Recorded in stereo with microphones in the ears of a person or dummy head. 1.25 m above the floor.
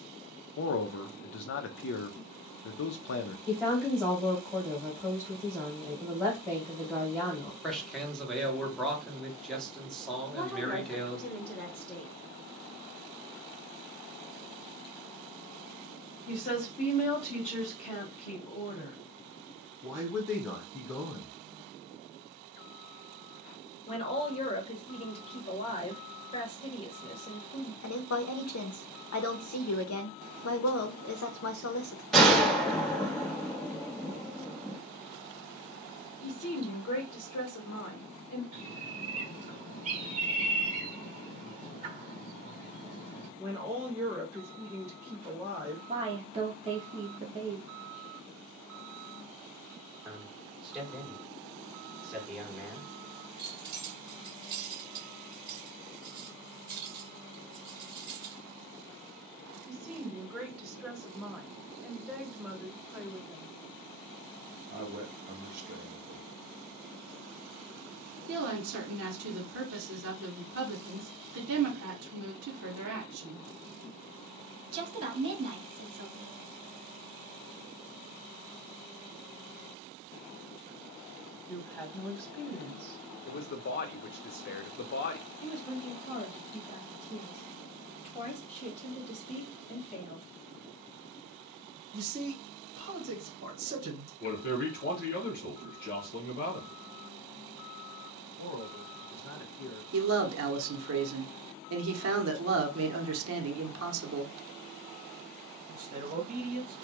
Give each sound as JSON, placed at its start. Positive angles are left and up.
{"t": 0.6, "sound": "a man speaking", "side_deg": 70, "distance_m": 0.5}
{"t": 3.5, "sound": "a woman speaking", "side_deg": 5, "distance_m": 0.9}
{"t": 7.6, "sound": "a man speaking", "side_deg": 5, "distance_m": 0.9}
{"t": 10.2, "sound": "a woman speaking", "side_deg": 10, "distance_m": 1.1}
{"t": 16.3, "sound": "a woman speaking", "side_deg": 30, "distance_m": 0.8}
{"t": 19.8, "sound": "a man speaking", "side_deg": 0, "distance_m": 0.9}
{"t": 23.9, "sound": "a woman speaking", "side_deg": 30, "distance_m": 1.0}
{"t": 27.8, "sound": "a woman speaking", "side_deg": 85, "distance_m": 0.7}
{"t": 32.1, "sound": "a gunshot", "side_deg": 0, "distance_m": 0.7}
{"t": 36.2, "sound": "a woman speaking", "side_deg": 65, "distance_m": 1.0}
{"t": 38.5, "sound": "a bird", "side_deg": -40, "distance_m": 1.1}
{"t": 43.4, "sound": "a woman speaking", "side_deg": -5, "distance_m": 0.6}
{"t": 45.9, "sound": "a woman speaking", "side_deg": -30, "distance_m": 0.5}
{"t": 50.0, "sound": "a man speaking", "side_deg": 0, "distance_m": 1.1}
{"t": 53.4, "sound": "keys jangling", "side_deg": -20, "distance_m": 0.9}
{"t": 59.6, "sound": "a woman speaking", "side_deg": -5, "distance_m": 1.2}
{"t": 64.7, "sound": "a man speaking", "side_deg": -35, "distance_m": 0.6}
{"t": 68.3, "sound": "a woman speaking", "side_deg": -45, "distance_m": 0.9}
{"t": 74.7, "sound": "a woman speaking", "side_deg": -25, "distance_m": 1.1}
{"t": 81.5, "sound": "a woman speaking", "side_deg": 10, "distance_m": 1.2}
{"t": 83.3, "sound": "a man speaking", "side_deg": 50, "distance_m": 0.6}
{"t": 85.4, "sound": "a woman speaking", "side_deg": 40, "distance_m": 1.1}
{"t": 91.9, "sound": "a man speaking", "side_deg": -70, "distance_m": 1.1}
{"t": 94.2, "sound": "a man speaking", "side_deg": 55, "distance_m": 1.2}
{"t": 98.4, "sound": "a man speaking", "side_deg": 10, "distance_m": 1.2}
{"t": 99.9, "sound": "a man speaking", "side_deg": -75, "distance_m": 0.8}
{"t": 105.7, "sound": "a man speaking", "side_deg": -45, "distance_m": 0.7}